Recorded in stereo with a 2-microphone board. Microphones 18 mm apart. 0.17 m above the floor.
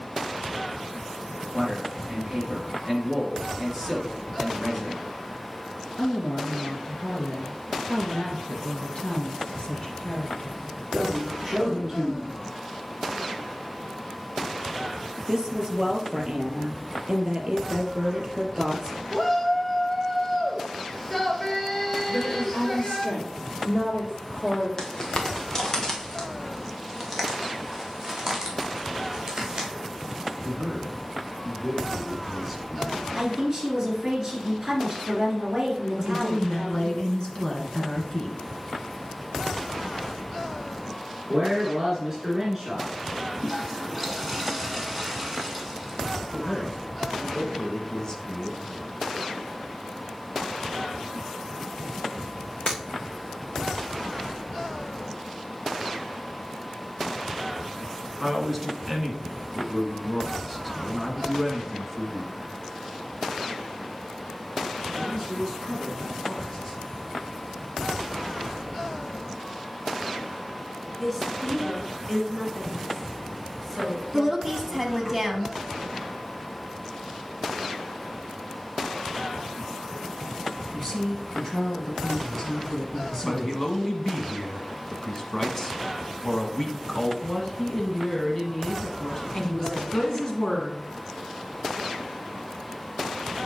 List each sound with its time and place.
1.5 s a man speaking: 5° left (ahead or behind), 3 m
6.0 s a woman speaking: 60° left (ahead or behind), 2 m
10.9 s a man speaking: centre (ahead or behind), 3.5 m
15.3 s a woman speaking: 35° right (ahead or behind), 3.5 m
19.1 s a shout: 15° left (ahead or behind), 1.9 m
22.1 s a woman speaking: 65° left (ahead or behind), 3 m
24.8 s footsteps: 45° left (ahead or behind), 2 m; by 29.7 s 20° right (ahead or behind), 3.5 m
30.4 s a man speaking: 5° right (ahead or behind), 1.6 m
33.1 s a man speaking: 10° right (ahead or behind), 2.5 m
36.0 s a woman speaking: 45° left (ahead or behind), 2 m
41.3 s a man speaking: 20° right (ahead or behind), 1.8 m
43.4 s a toilet flushing: 5° left (ahead or behind), 1.7 m
46.3 s a man speaking: 40° left (ahead or behind), 1.5 m
52.7 s breaking glass: 55° left (ahead or behind), 2.5 m
58.2 s a man speaking: 5° left (ahead or behind), 1.6 m
64.9 s a man speaking: 5° right (ahead or behind), 3 m
71.0 s a woman speaking: 10° left (ahead or behind), 2 m
74.1 s a woman speaking: centre (ahead or behind), 1.1 m
80.7 s a woman speaking: 20° left (ahead or behind), 4 m
83.2 s a man speaking: 25° left (ahead or behind), 1.1 m
87.2 s a woman speaking: 20° left (ahead or behind), 1.2 m
89.3 s a woman speaking: 45° left (ahead or behind), 2 m